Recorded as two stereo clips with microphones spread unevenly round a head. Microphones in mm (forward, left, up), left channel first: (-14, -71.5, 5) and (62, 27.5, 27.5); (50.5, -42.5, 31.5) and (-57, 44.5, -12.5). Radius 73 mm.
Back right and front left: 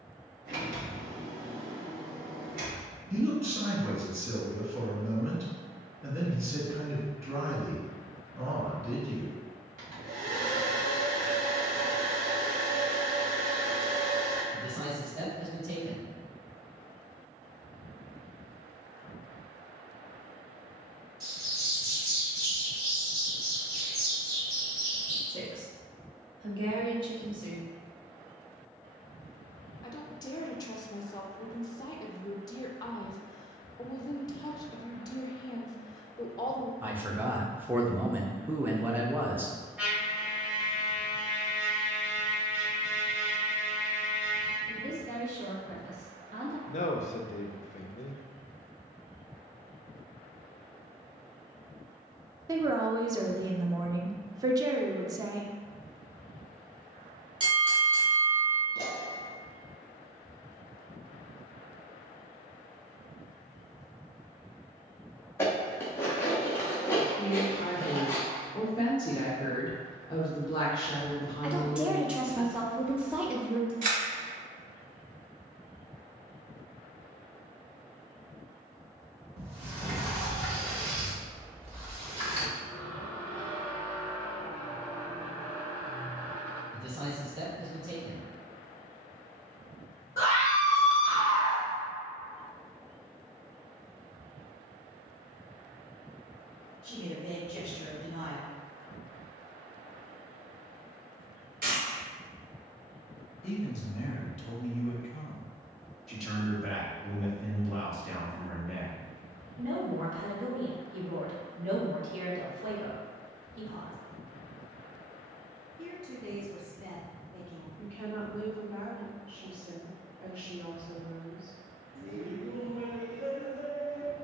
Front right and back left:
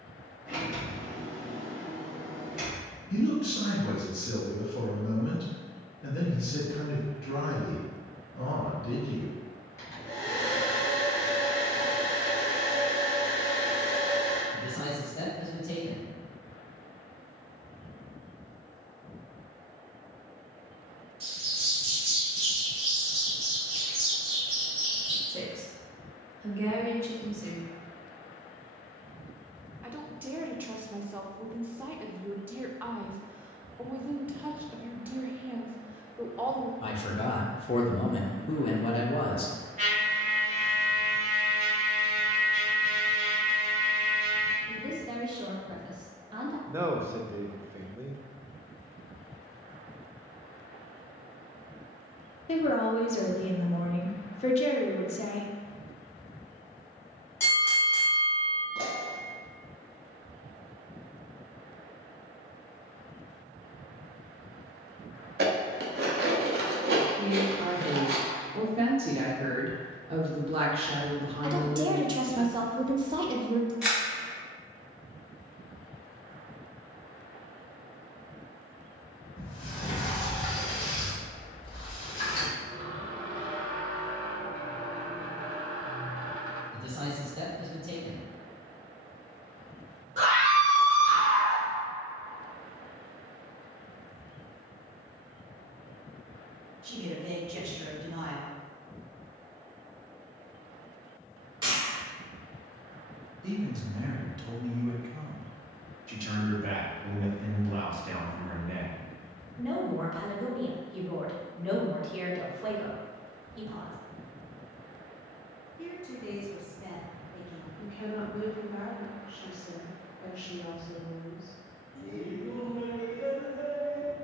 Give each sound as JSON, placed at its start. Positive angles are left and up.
{"t": 0.5, "sound": "a sliding door", "azimuth_deg": 60, "distance_m": 1.5}
{"t": 3.1, "sound": "a man speaking", "azimuth_deg": -20, "distance_m": 1.8}
{"t": 9.8, "sound": "a hair dryer", "azimuth_deg": 35, "distance_m": 1.3}
{"t": 14.5, "sound": "a man speaking", "azimuth_deg": 30, "distance_m": 1.4}
{"t": 21.2, "sound": "a bird", "azimuth_deg": 115, "distance_m": 1.3}
{"t": 25.3, "sound": "a woman speaking", "azimuth_deg": 100, "distance_m": 1.0}
{"t": 29.8, "sound": "a woman speaking", "azimuth_deg": -160, "distance_m": 0.6}
{"t": 36.8, "sound": "a man speaking", "azimuth_deg": -20, "distance_m": 0.6}
{"t": 39.8, "sound": "a trumpet", "azimuth_deg": 135, "distance_m": 1.4}
{"t": 44.7, "sound": "a woman speaking", "azimuth_deg": 90, "distance_m": 1.0}
{"t": 46.7, "sound": "a man speaking", "azimuth_deg": -150, "distance_m": 0.5}
{"t": 52.5, "sound": "a woman speaking", "azimuth_deg": 0, "distance_m": 0.6}
{"t": 57.4, "sound": "a bell", "azimuth_deg": 20, "distance_m": 0.9}
{"t": 58.8, "sound": "a pop", "azimuth_deg": -175, "distance_m": 1.8}
{"t": 65.4, "sound": "dishes clattering", "azimuth_deg": 155, "distance_m": 0.8}
{"t": 67.2, "sound": "a woman speaking", "azimuth_deg": 180, "distance_m": 0.9}
{"t": 71.4, "sound": "a woman speaking", "azimuth_deg": 140, "distance_m": 0.6}
{"t": 73.8, "sound": "a camera shutter", "azimuth_deg": 50, "distance_m": 1.7}
{"t": 79.4, "sound": "a sliding door", "azimuth_deg": 15, "distance_m": 1.7}
{"t": 82.5, "sound": "a squeak", "azimuth_deg": 145, "distance_m": 0.7}
{"t": 86.7, "sound": "a man speaking", "azimuth_deg": 115, "distance_m": 1.6}
{"t": 90.2, "sound": "a scream", "azimuth_deg": 165, "distance_m": 2.0}
{"t": 96.8, "sound": "a man speaking", "azimuth_deg": -175, "distance_m": 1.7}
{"t": 101.6, "sound": "a dropped coin", "azimuth_deg": 80, "distance_m": 1.2}
{"t": 103.4, "sound": "a man speaking", "azimuth_deg": -165, "distance_m": 0.9}
{"t": 106.1, "sound": "a man speaking", "azimuth_deg": 145, "distance_m": 1.4}
{"t": 109.6, "sound": "a woman speaking", "azimuth_deg": 65, "distance_m": 1.3}
{"t": 115.8, "sound": "a woman speaking", "azimuth_deg": 40, "distance_m": 1.4}
{"t": 117.8, "sound": "a woman speaking", "azimuth_deg": 5, "distance_m": 1.2}
{"t": 122.0, "sound": "laughter", "azimuth_deg": 50, "distance_m": 0.7}